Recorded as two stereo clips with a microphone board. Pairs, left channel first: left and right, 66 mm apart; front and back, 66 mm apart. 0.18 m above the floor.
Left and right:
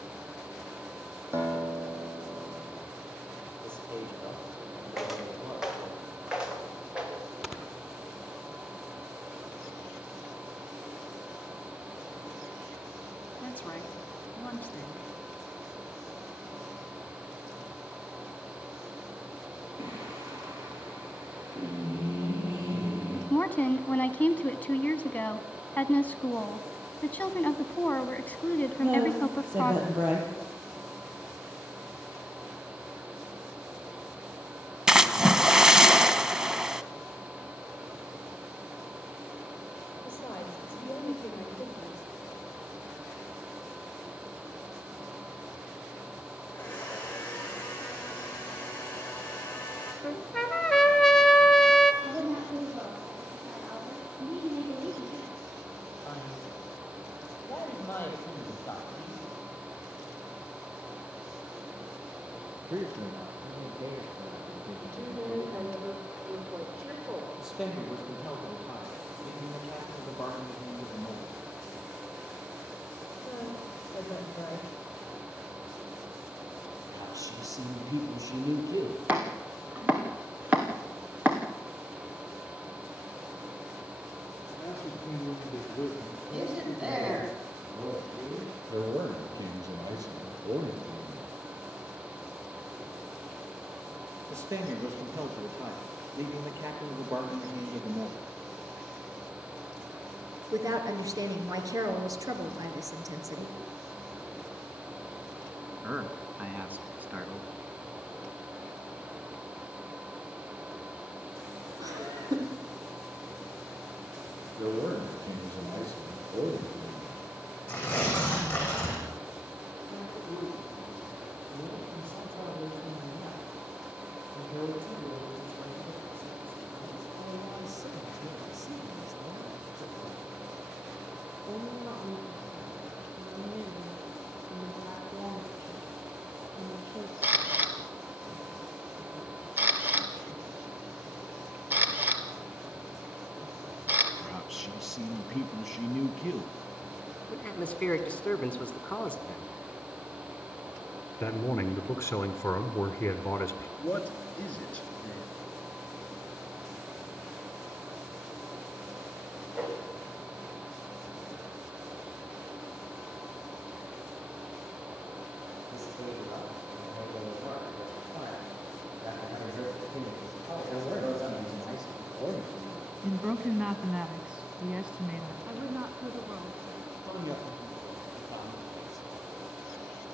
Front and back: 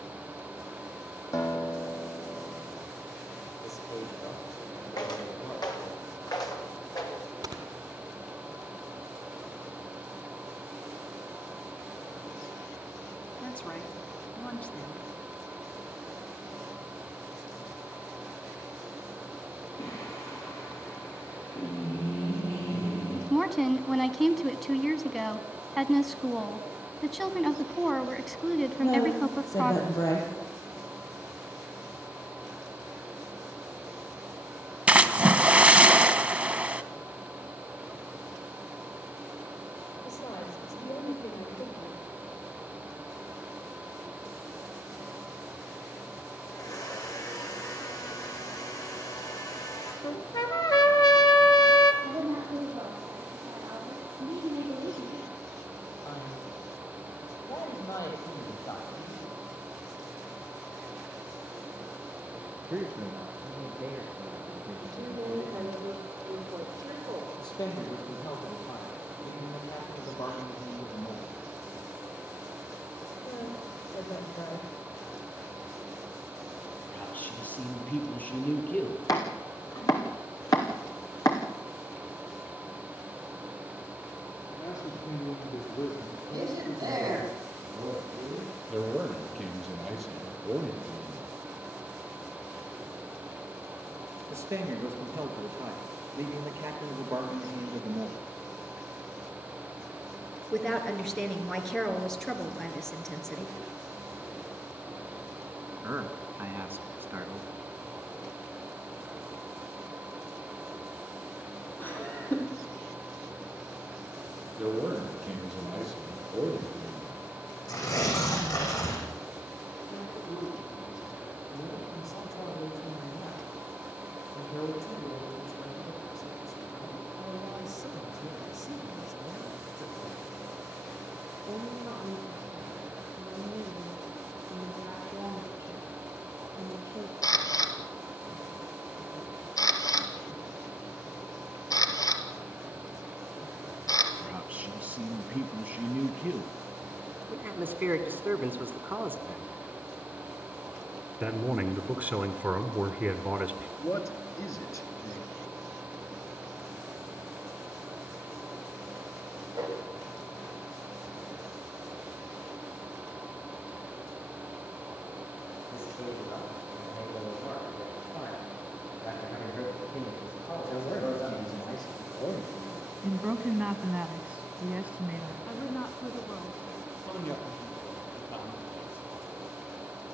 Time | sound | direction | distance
1.3 | a guitar | 35° right | 3 m
3.6 | a man speaking | 35° right | 5.5 m
5.0 | footsteps | straight ahead | 4.5 m
7.4 | snoring | 175° right | 1.8 m
13.4 | a woman speaking | 50° left | 1.9 m
19.8 | singing | 35° right | 5 m
23.3 | a woman speaking | 90° left | 1.1 m
28.8 | a woman speaking | 25° right | 4.5 m
34.9 | a splash | 150° right | 0.8 m
40.0 | a woman speaking | 25° left | 5 m
46.5 | a blender | 25° left | 6 m
50.0 | a trumpet | 10° left | 1.7 m
52.0 | a woman speaking | 140° right | 7 m
56.0 | a man speaking | 30° left | 6 m
62.7 | a man speaking | 115° right | 3 m
64.8 | a woman speaking | 145° right | 7 m
67.4 | a man speaking | 10° right | 6 m
73.2 | a woman speaking | 25° left | 6 m
76.9 | a man speaking | 65° right | 5 m
79.1 | chopping | 25° right | 3 m
84.5 | a man speaking | 25° left | 3 m
86.3 | a man speaking | 155° right | 7.5 m
88.7 | a man speaking | 90° right | 4 m
94.3 | a man speaking | 130° right | 3.5 m
100.5 | a woman speaking | 85° right | 3 m
105.8 | a man speaking | 140° right | 1.9 m
111.8 | laughter | 60° right | 5.5 m
114.6 | a man speaking | 100° right | 6 m
117.7 | tearing paper | 25° left | 7.5 m
119.9 | a man speaking | 30° right | 8.5 m
121.5 | a man speaking | 30° right | 8.5 m
127.1 | a man speaking | 100° right | 3.5 m
131.4 | a woman speaking | 130° right | 3.5 m
137.2 | a camera shutter | 30° right | 1.5 m
144.2 | a man speaking | 170° right | 1.0 m
147.3 | a man speaking | 145° left | 1.4 m
151.2 | a man speaking | 120° left | 1.3 m
153.8 | a man speaking | 25° left | 2 m
159.6 | a whoosh | 150° right | 10 m
165.7 | a man speaking | 55° right | 8.5 m
170.7 | a man speaking | 10° right | 6.5 m
173.0 | a woman speaking | 140° right | 1.0 m
175.4 | a woman speaking | 55° right | 1.4 m
177.1 | a man speaking | 55° right | 3.5 m